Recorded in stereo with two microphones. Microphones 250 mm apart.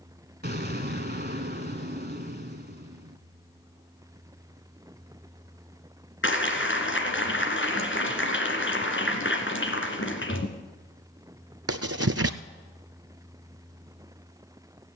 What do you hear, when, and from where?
0.4 s an explosion: 40° right (ahead or behind), 1.1 m
6.2 s a clap: 55° left (ahead or behind), 2 m
11.7 s writing: 70° right (ahead or behind), 0.6 m